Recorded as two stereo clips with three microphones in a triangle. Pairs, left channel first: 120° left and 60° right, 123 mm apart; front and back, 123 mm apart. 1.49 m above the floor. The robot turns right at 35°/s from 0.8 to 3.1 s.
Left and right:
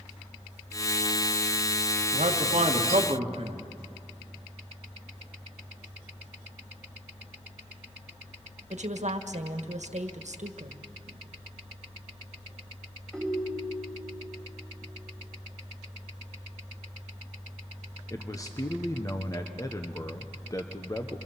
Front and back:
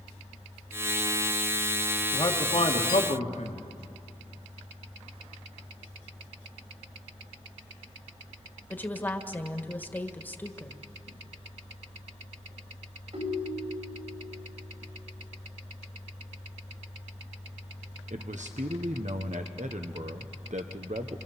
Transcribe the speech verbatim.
We'll have to find a coupling pin. But she was lapsing into a state of stupor. It was speedily known at Edinburgh that the rebel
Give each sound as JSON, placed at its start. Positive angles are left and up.
{"t": 2.1, "sound": "a man speaking", "azimuth_deg": -55, "distance_m": 1.8}
{"t": 8.7, "sound": "a woman speaking", "azimuth_deg": -75, "distance_m": 1.5}
{"t": 13.1, "sound": "a ringtone", "azimuth_deg": -155, "distance_m": 4.5}
{"t": 18.1, "sound": "a man speaking", "azimuth_deg": 180, "distance_m": 1.0}